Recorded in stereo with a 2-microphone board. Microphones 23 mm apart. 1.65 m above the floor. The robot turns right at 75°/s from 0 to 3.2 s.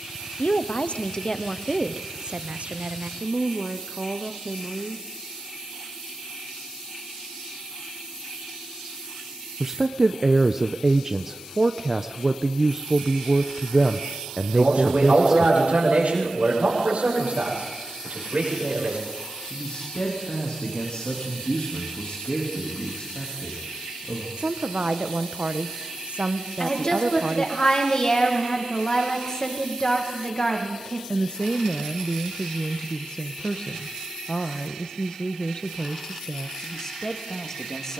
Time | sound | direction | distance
0.4 | a woman speaking | 85° left | 0.8 m
3.2 | a woman speaking | 40° right (ahead or behind) | 0.8 m
9.6 | a woman speaking | 20° right (ahead or behind) | 0.7 m
14.5 | a man speaking | 70° right (ahead or behind) | 7.5 m
19.5 | a man speaking | 60° left (ahead or behind) | 3.5 m
24.4 | a woman speaking | 60° right (ahead or behind) | 0.9 m
26.6 | a woman speaking | 30° left (ahead or behind) | 2 m
31.1 | a woman speaking | 35° left (ahead or behind) | 0.8 m
36.6 | a man speaking | 20° left (ahead or behind) | 2 m